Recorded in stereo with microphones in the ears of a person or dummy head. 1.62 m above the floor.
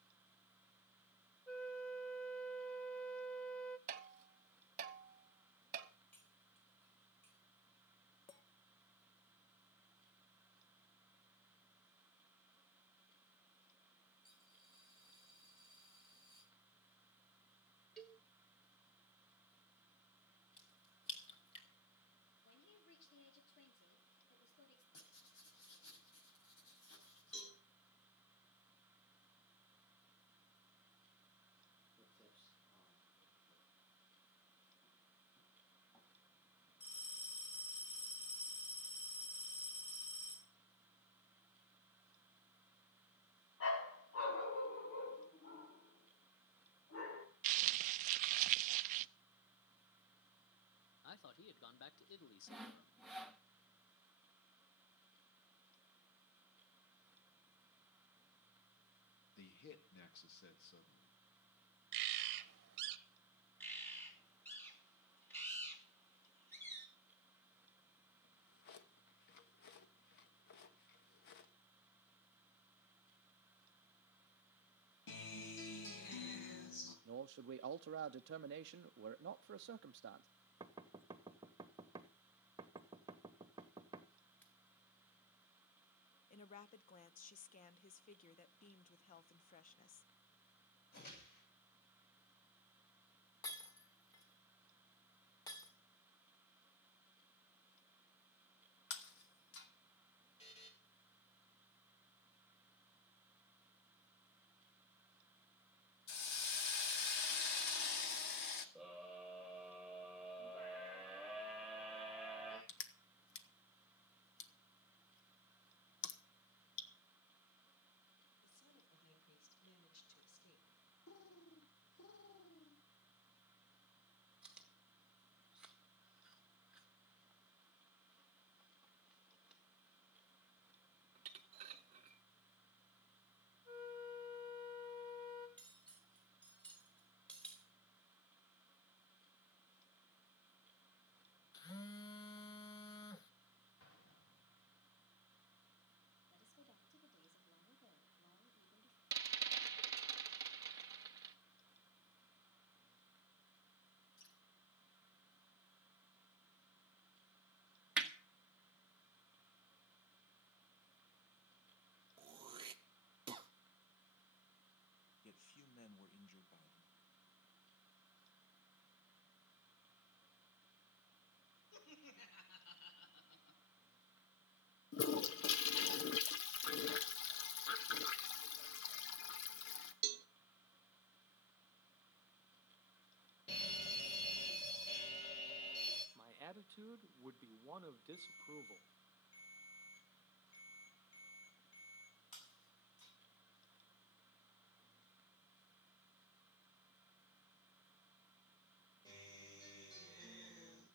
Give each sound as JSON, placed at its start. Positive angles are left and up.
{"t": 1.5, "sound": "a flute", "side_deg": 5, "distance_m": 0.7}
{"t": 3.9, "sound": "tapping", "side_deg": -45, "distance_m": 1.4}
{"t": 6.1, "sound": "cutlery clinking", "side_deg": 10, "distance_m": 3.5}
{"t": 8.3, "sound": "a clink", "side_deg": 25, "distance_m": 1.0}
{"t": 14.2, "sound": "a dropped coin", "side_deg": 25, "distance_m": 7.5}
{"t": 18.0, "sound": "a cowbell", "side_deg": 0, "distance_m": 2.5}
{"t": 20.6, "sound": "a crack", "side_deg": 35, "distance_m": 3.5}
{"t": 22.4, "sound": "a man speaking", "side_deg": 60, "distance_m": 4.5}
{"t": 24.9, "sound": "writing", "side_deg": 80, "distance_m": 5.5}
{"t": 27.3, "sound": "a cowbell", "side_deg": 35, "distance_m": 7.5}
{"t": 32.0, "sound": "footsteps", "side_deg": 5, "distance_m": 8.0}
{"t": 36.8, "sound": "a bell", "side_deg": 35, "distance_m": 5.0}
{"t": 43.6, "sound": "a dog barking", "side_deg": 75, "distance_m": 5.0}
{"t": 47.4, "sound": "crumpling", "side_deg": -45, "distance_m": 0.5}
{"t": 51.0, "sound": "a man speaking", "side_deg": 70, "distance_m": 0.9}
{"t": 52.5, "sound": "sawing", "side_deg": 0, "distance_m": 1.0}
{"t": 59.4, "sound": "a man speaking", "side_deg": 60, "distance_m": 2.5}
{"t": 61.9, "sound": "a bird", "side_deg": -65, "distance_m": 0.9}
{"t": 63.6, "sound": "a bird", "side_deg": 10, "distance_m": 3.0}
{"t": 68.2, "sound": "a drawer", "side_deg": 55, "distance_m": 1.3}
{"t": 75.1, "sound": "a guitar", "side_deg": 60, "distance_m": 2.5}
{"t": 77.0, "sound": "a man speaking", "side_deg": -60, "distance_m": 0.5}
{"t": 80.6, "sound": "knocking", "side_deg": -20, "distance_m": 1.4}
{"t": 84.4, "sound": "a pop", "side_deg": 10, "distance_m": 2.5}
{"t": 86.3, "sound": "a woman speaking", "side_deg": 40, "distance_m": 0.8}
{"t": 90.9, "sound": "a whoosh", "side_deg": 55, "distance_m": 9.5}
{"t": 93.4, "sound": "breaking glass", "side_deg": 20, "distance_m": 2.5}
{"t": 98.9, "sound": "breaking glass", "side_deg": 65, "distance_m": 2.5}
{"t": 100.4, "sound": "a buzzer", "side_deg": 30, "distance_m": 3.0}
{"t": 106.1, "sound": "a hiss", "side_deg": 60, "distance_m": 2.0}
{"t": 108.8, "sound": "a scream", "side_deg": 0, "distance_m": 7.5}
{"t": 112.7, "sound": "crushing", "side_deg": 70, "distance_m": 1.5}
{"t": 118.4, "sound": "a woman speaking", "side_deg": 75, "distance_m": 6.5}
{"t": 121.1, "sound": "a bird", "side_deg": 65, "distance_m": 1.3}
{"t": 124.4, "sound": "chewing", "side_deg": -5, "distance_m": 1.7}
{"t": 131.2, "sound": "dishes clattering", "side_deg": -35, "distance_m": 1.9}
{"t": 133.7, "sound": "a flute", "side_deg": 20, "distance_m": 3.0}
{"t": 135.6, "sound": "cutlery clinking", "side_deg": 5, "distance_m": 3.5}
{"t": 141.5, "sound": "a phone buzzing", "side_deg": 20, "distance_m": 0.6}
{"t": 143.8, "sound": "an explosion", "side_deg": 85, "distance_m": 5.5}
{"t": 146.3, "sound": "a woman speaking", "side_deg": 35, "distance_m": 4.0}
{"t": 149.1, "sound": "a rattle", "side_deg": -20, "distance_m": 0.8}
{"t": 154.2, "sound": "dripping", "side_deg": 85, "distance_m": 7.0}
{"t": 158.0, "sound": "hammering", "side_deg": -5, "distance_m": 1.9}
{"t": 162.2, "sound": "throat clearing", "side_deg": -25, "distance_m": 0.9}
{"t": 165.2, "sound": "a man speaking", "side_deg": 40, "distance_m": 1.1}
{"t": 171.7, "sound": "laughter", "side_deg": 75, "distance_m": 5.5}
{"t": 174.9, "sound": "a toilet flushing", "side_deg": 65, "distance_m": 1.2}
{"t": 180.0, "sound": "a cowbell", "side_deg": -55, "distance_m": 0.7}
{"t": 183.5, "sound": "a fire alarm", "side_deg": 30, "distance_m": 3.0}
{"t": 186.2, "sound": "a man speaking", "side_deg": -15, "distance_m": 0.8}
{"t": 188.1, "sound": "a ringtone", "side_deg": 35, "distance_m": 7.5}
{"t": 192.3, "sound": "breaking glass", "side_deg": 40, "distance_m": 8.0}
{"t": 199.1, "sound": "a guitar", "side_deg": 20, "distance_m": 8.5}